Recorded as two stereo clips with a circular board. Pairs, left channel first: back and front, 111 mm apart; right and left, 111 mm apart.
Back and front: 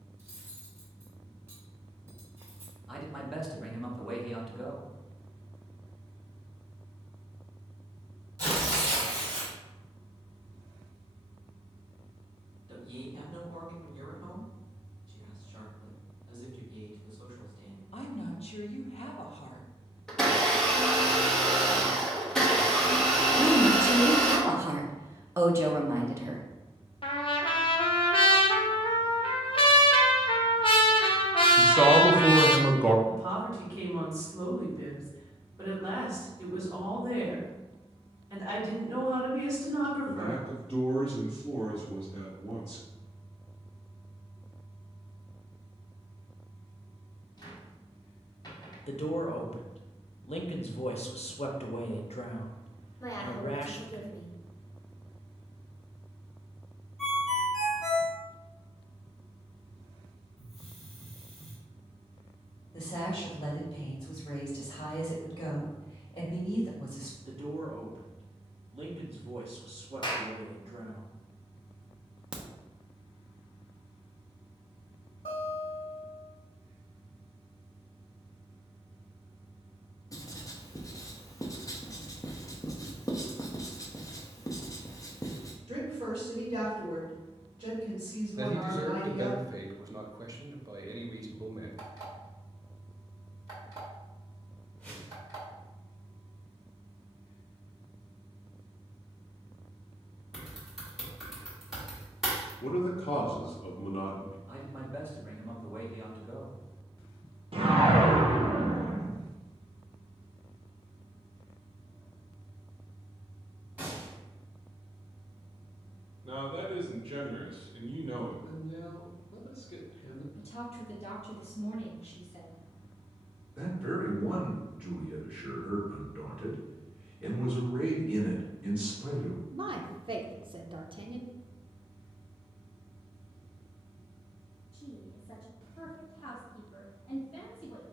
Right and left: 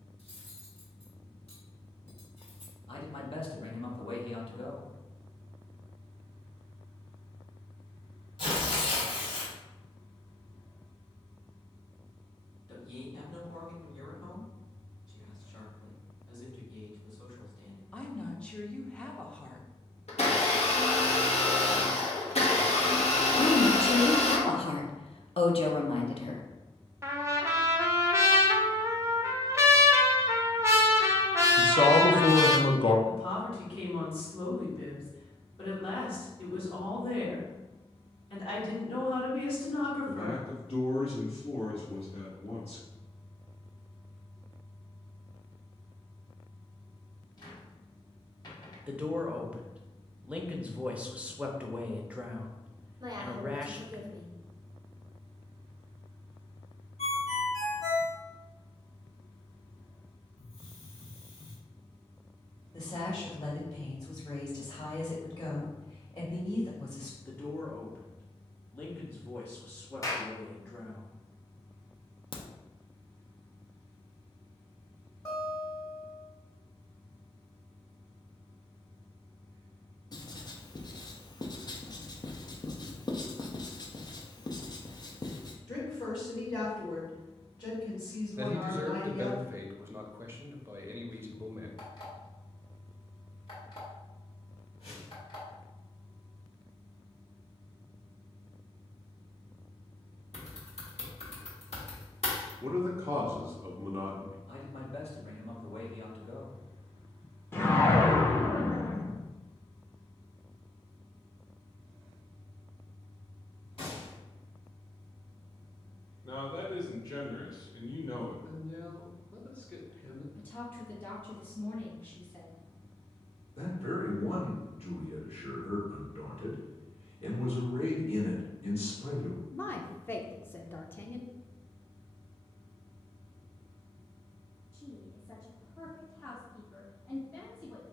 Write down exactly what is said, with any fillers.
I did my best to bring him up the way he ought to go. Don't ye have no organ when you're at home? She asked sharply, as if to gauge the social standing. I'm not sure you have a heart. I'm not sure you have a heart, Ojo reminded her. She saw before him a garden. Poverty came on slowly, Bibbs, but at last it was all there. And I didn't know how to be a stenographer. The map of doors and floors was at once. The door opened. Lincoln's voice was swept away and drowned. My apple, would you forgive me? The sash of leaded panes was raised as high as it would go, and beneath it was a... The door opened. Lincoln's voice was swept away and drowned. Drink first and eat afterward. Jenkins sees one arm. That he deserved a better fate was not questioned by any reasonable man. What are the causes of monotony? I did my best to bring him up the way he ought to go. Now that isn't generous, and you know it. And now, let us get him. I talked to the doctor this morning, she said. That very one, Juliet assured her, undaunted, and was arrayed in it, in spite of... My faith, said D'Artagnan. She is such a perfect housekeeper, and fancy what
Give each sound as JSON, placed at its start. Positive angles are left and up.
{"t": 0.2, "sound": "cutlery clinking", "azimuth_deg": -70, "distance_m": 1.9}
{"t": 2.9, "sound": "a man speaking", "azimuth_deg": -90, "distance_m": 0.9}
{"t": 8.4, "sound": "tearing paper", "azimuth_deg": -55, "distance_m": 1.6}
{"t": 12.7, "sound": "a man speaking", "azimuth_deg": -45, "distance_m": 1.9}
{"t": 17.9, "sound": "a woman speaking", "azimuth_deg": -170, "distance_m": 0.7}
{"t": 20.1, "sound": "a blender", "azimuth_deg": -95, "distance_m": 1.0}
{"t": 23.4, "sound": "a woman speaking", "azimuth_deg": -65, "distance_m": 0.7}
{"t": 27.0, "sound": "a trumpet", "azimuth_deg": 150, "distance_m": 0.6}
{"t": 31.6, "sound": "a man speaking", "azimuth_deg": -80, "distance_m": 0.5}
{"t": 33.0, "sound": "a woman speaking", "azimuth_deg": -60, "distance_m": 1.9}
{"t": 40.0, "sound": "a man speaking", "azimuth_deg": -90, "distance_m": 1.3}
{"t": 47.4, "sound": "a cupboard door", "azimuth_deg": -135, "distance_m": 1.2}
{"t": 48.9, "sound": "a man speaking", "azimuth_deg": 170, "distance_m": 0.7}
{"t": 53.0, "sound": "a woman speaking", "azimuth_deg": 130, "distance_m": 0.8}
{"t": 57.0, "sound": "a ringtone", "azimuth_deg": -90, "distance_m": 1.7}
{"t": 60.4, "sound": "a hiss", "azimuth_deg": -90, "distance_m": 1.5}
{"t": 62.7, "sound": "a woman speaking", "azimuth_deg": -140, "distance_m": 1.5}
{"t": 67.2, "sound": "a man speaking", "azimuth_deg": -25, "distance_m": 1.8}
{"t": 70.0, "sound": "a clap", "azimuth_deg": -145, "distance_m": 0.8}
{"t": 72.3, "sound": "a crack", "azimuth_deg": -80, "distance_m": 0.6}
{"t": 75.2, "sound": "a guitar", "azimuth_deg": -150, "distance_m": 1.4}
{"t": 80.1, "sound": "writing", "azimuth_deg": -130, "distance_m": 0.6}
{"t": 85.7, "sound": "a woman speaking", "azimuth_deg": -45, "distance_m": 1.7}
{"t": 88.4, "sound": "a man speaking", "azimuth_deg": 35, "distance_m": 0.6}
{"t": 91.8, "sound": "an alarm clock", "azimuth_deg": -55, "distance_m": 1.9}
{"t": 94.8, "sound": "a whoosh", "azimuth_deg": -100, "distance_m": 1.6}
{"t": 100.3, "sound": "typing on a keyboard", "azimuth_deg": -85, "distance_m": 1.6}
{"t": 102.6, "sound": "a man speaking", "azimuth_deg": 160, "distance_m": 0.5}
{"t": 104.5, "sound": "a man speaking", "azimuth_deg": -70, "distance_m": 1.7}
{"t": 107.5, "sound": "a whoosh", "azimuth_deg": -20, "distance_m": 0.7}
{"t": 113.8, "sound": "a gunshot", "azimuth_deg": -70, "distance_m": 1.8}
{"t": 116.2, "sound": "a man speaking", "azimuth_deg": -35, "distance_m": 1.1}
{"t": 118.5, "sound": "a woman speaking", "azimuth_deg": -170, "distance_m": 0.8}
{"t": 120.3, "sound": "a woman speaking", "azimuth_deg": -165, "distance_m": 1.2}
{"t": 123.6, "sound": "a man speaking", "azimuth_deg": -80, "distance_m": 1.9}
{"t": 129.5, "sound": "a woman speaking", "azimuth_deg": -25, "distance_m": 0.6}
{"t": 134.7, "sound": "a woman speaking", "azimuth_deg": -165, "distance_m": 1.2}